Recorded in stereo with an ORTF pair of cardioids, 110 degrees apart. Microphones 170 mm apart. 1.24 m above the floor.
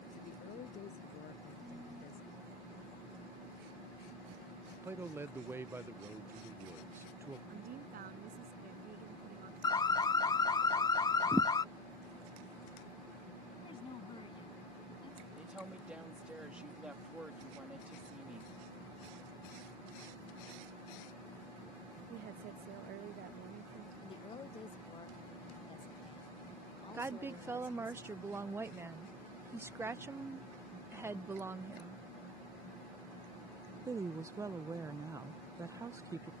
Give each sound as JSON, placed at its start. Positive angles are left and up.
{"t": 0.2, "sound": "a woman speaking", "azimuth_deg": 65}
{"t": 4.8, "sound": "a man speaking", "azimuth_deg": -15}
{"t": 7.5, "sound": "a woman speaking", "azimuth_deg": -60}
{"t": 9.6, "sound": "an alarm", "azimuth_deg": 25}
{"t": 11.3, "sound": "a thud", "azimuth_deg": 5}
{"t": 13.6, "sound": "a woman speaking", "azimuth_deg": 30}
{"t": 15.3, "sound": "a woman speaking", "azimuth_deg": -5}
{"t": 22.1, "sound": "a woman speaking", "azimuth_deg": -65}
{"t": 24.0, "sound": "a woman speaking", "azimuth_deg": 30}
{"t": 26.9, "sound": "a woman speaking", "azimuth_deg": -15}
{"t": 33.8, "sound": "a woman speaking", "azimuth_deg": -15}